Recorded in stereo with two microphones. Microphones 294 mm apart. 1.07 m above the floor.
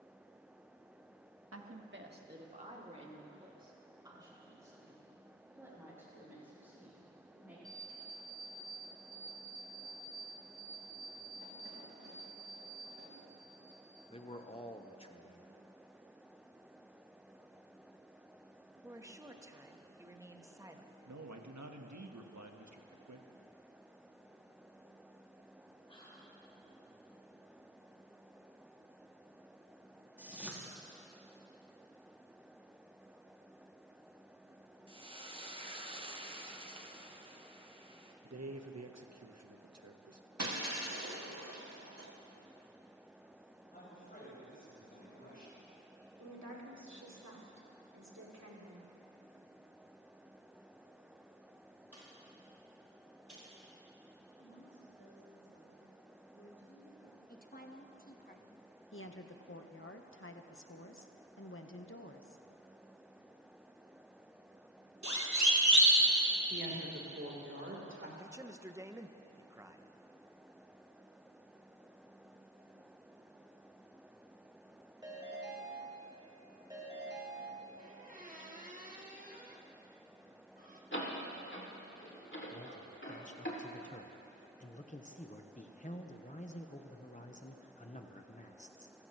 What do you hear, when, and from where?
1.5 s a woman speaking: 55° right (ahead or behind), 1.2 m; by 7.5 s 5° right (ahead or behind), 7.5 m
7.6 s an alarm clock: 50° right (ahead or behind), 4.5 m
14.1 s a man speaking: 20° left (ahead or behind), 0.8 m
18.8 s a woman speaking: 10° right (ahead or behind), 1.0 m
21.1 s a man speaking: 70° right (ahead or behind), 1.1 m
25.9 s whispering: 20° left (ahead or behind), 6.5 m
30.2 s a whoosh: 5° right (ahead or behind), 2 m
34.9 s frying: 20° right (ahead or behind), 1.0 m
38.2 s a man speaking: 60° right (ahead or behind), 1.0 m
40.4 s breaking glass: 65° right (ahead or behind), 1.7 m
43.7 s a man speaking: 30° left (ahead or behind), 5.5 m
46.2 s a woman speaking: 65° right (ahead or behind), 2.5 m
51.9 s a pop: 65° right (ahead or behind), 5 m
54.4 s a woman speaking: 40° left (ahead or behind), 6 m
57.3 s a woman speaking: 30° left (ahead or behind), 1.1 m
58.9 s a woman speaking: 45° left (ahead or behind), 0.9 m
65.0 s a siren: 70° right (ahead or behind), 3 m; by 66.1 s 80° right, 2.0 m
66.5 s a woman speaking: 45° right (ahead or behind), 3.5 m
68.2 s a man speaking: 10° right (ahead or behind), 0.7 m
75.0 s a ringtone: 15° right (ahead or behind), 4 m
77.8 s a squeak: 25° right (ahead or behind), 1.4 m
80.9 s a door slam: 40° left (ahead or behind), 2.5 m
82.5 s a man speaking: 25° left (ahead or behind), 0.8 m